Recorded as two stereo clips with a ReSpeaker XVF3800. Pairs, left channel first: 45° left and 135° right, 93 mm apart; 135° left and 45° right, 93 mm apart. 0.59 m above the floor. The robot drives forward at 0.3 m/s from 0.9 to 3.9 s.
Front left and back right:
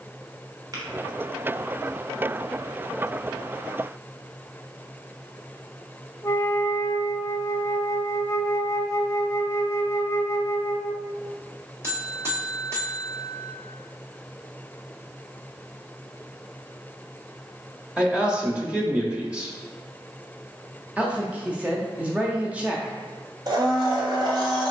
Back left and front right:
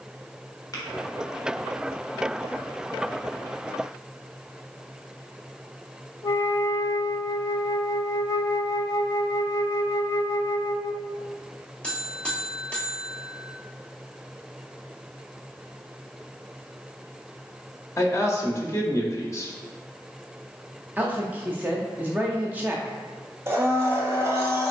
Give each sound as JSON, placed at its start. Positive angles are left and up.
{"t": 0.7, "sound": "tapping", "azimuth_deg": 180, "distance_m": 1.2}
{"t": 6.2, "sound": "a flute", "azimuth_deg": 100, "distance_m": 0.5}
{"t": 11.8, "sound": "a buzzer", "azimuth_deg": -160, "distance_m": 1.2}
{"t": 18.0, "sound": "a man speaking", "azimuth_deg": 155, "distance_m": 0.9}
{"t": 21.0, "sound": "a man speaking", "azimuth_deg": -80, "distance_m": 0.6}
{"t": 23.5, "sound": "a blender", "azimuth_deg": -100, "distance_m": 0.9}